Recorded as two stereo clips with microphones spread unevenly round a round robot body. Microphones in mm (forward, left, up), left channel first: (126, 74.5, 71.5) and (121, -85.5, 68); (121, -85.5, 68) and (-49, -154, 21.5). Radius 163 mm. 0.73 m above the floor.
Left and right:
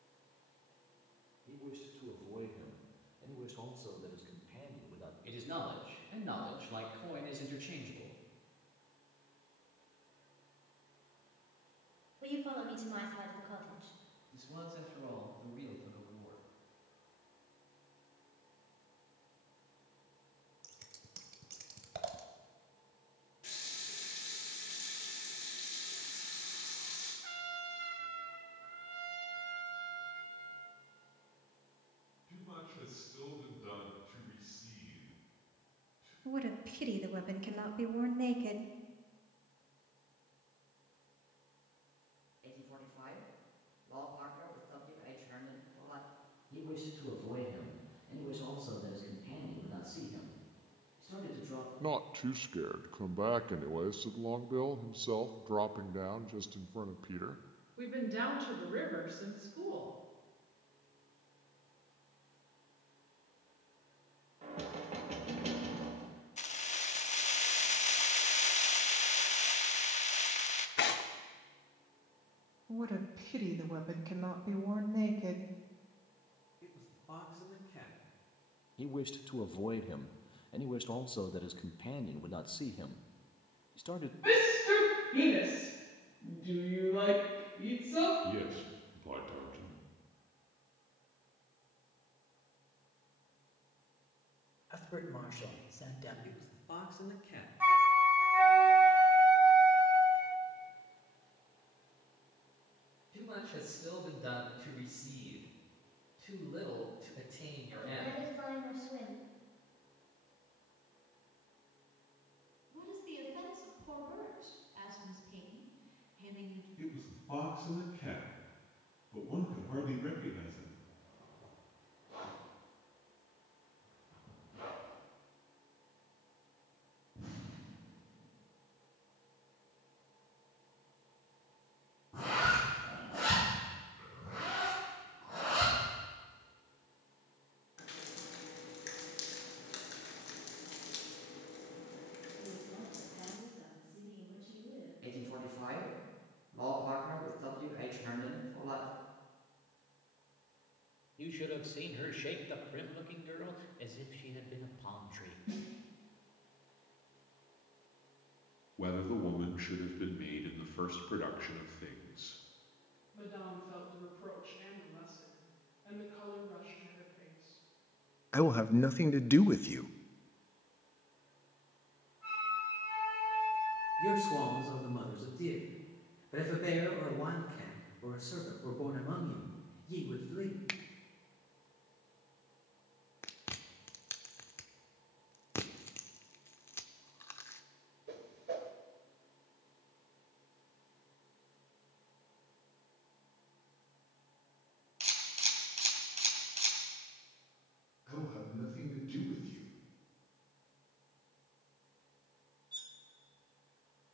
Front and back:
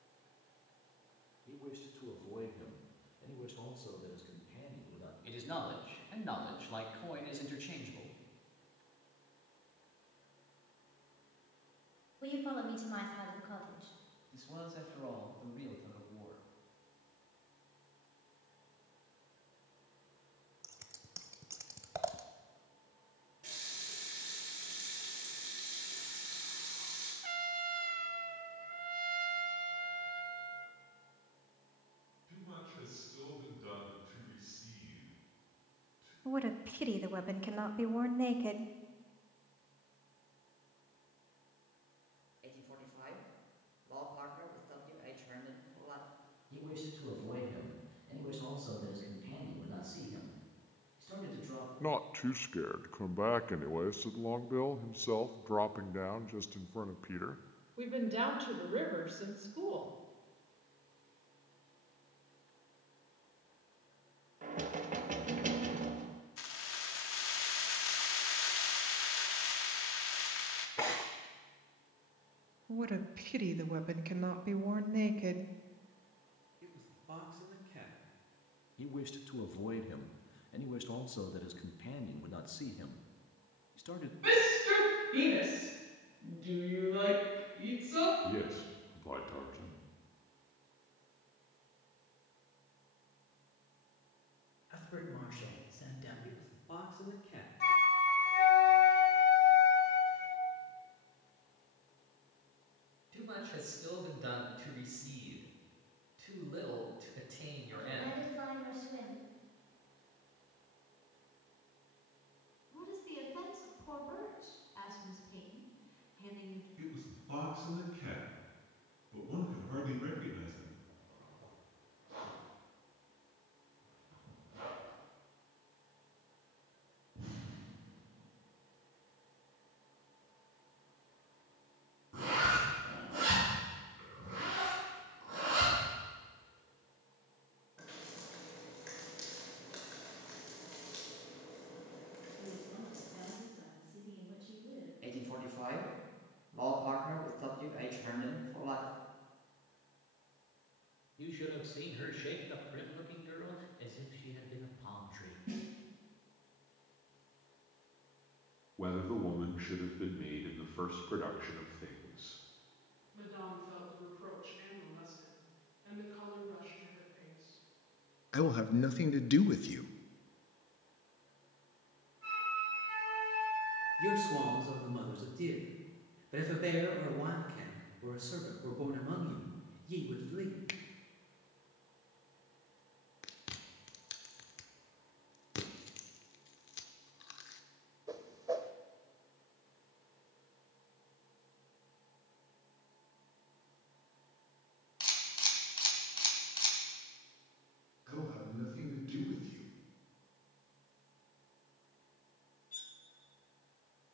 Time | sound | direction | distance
1.5 | a man speaking | 70° right | 2.5 m
5.2 | a man speaking | 60° right | 4 m
12.2 | a woman speaking | 45° right | 4 m
14.3 | a man speaking | 85° right | 5.5 m
20.6 | scissors | 75° right | 1.0 m
23.4 | a running tap | 145° left | 1.4 m
27.2 | a trumpet | 105° right | 0.7 m
32.3 | a man speaking | 175° left | 7.5 m
36.2 | a woman speaking | 90° right | 1.3 m
42.4 | a man speaking | 130° right | 3 m
46.5 | a man speaking | 150° right | 7 m
51.8 | a man speaking | 75° right | 0.5 m
57.8 | a woman speaking | 105° right | 2 m
64.4 | knocking | 135° right | 0.8 m
66.4 | keys jangling | 40° left | 0.8 m
70.8 | tearing paper | 100° left | 0.5 m
72.7 | a woman speaking | 160° right | 0.8 m
76.6 | a man speaking | 165° left | 1.7 m
78.8 | a man speaking | 30° left | 0.8 m
84.2 | a shout | 170° left | 6 m
88.2 | a man speaking | 55° right | 1.8 m
94.7 | a man speaking | 20° left | 3.5 m
96.2 | a man speaking | 90° left | 1.6 m
97.6 | a flute | 15° right | 1.8 m
103.1 | a man speaking | 165° right | 3.5 m
107.7 | a woman speaking | 175° right | 4 m
112.7 | a woman speaking | 55° right | 6.5 m
116.8 | a man speaking | 170° left | 6 m
120.9 | a zipper | 165° right | 6.5 m
127.2 | an explosion | straight behind | 7.5 m
132.1 | a zipper | 175° left | 5.5 m
137.8 | dripping | 105° left | 0.8 m
142.4 | a woman speaking | 140° right | 7.5 m
145.0 | a man speaking | 110° right | 5 m
151.2 | a man speaking | 55° left | 2 m
155.5 | a snare drum | 115° right | 5.5 m
158.8 | a man speaking | 110° left | 1.3 m
163.1 | a woman speaking | 170° left | 6.5 m
168.3 | a man speaking | 10° left | 0.6 m
172.2 | a flute | 175° right | 7.5 m
174.0 | a man speaking | 165° left | 2 m
180.7 | a finger snap | 10° left | 0.6 m
183.2 | chewing | 10° left | 0.8 m
188.1 | a whoosh | 80° right | 1.2 m
195.0 | a camera shutter | 45° right | 3 m
198.1 | a man speaking | 175° left | 6.5 m
202.7 | cutlery clinking | 25° right | 1.3 m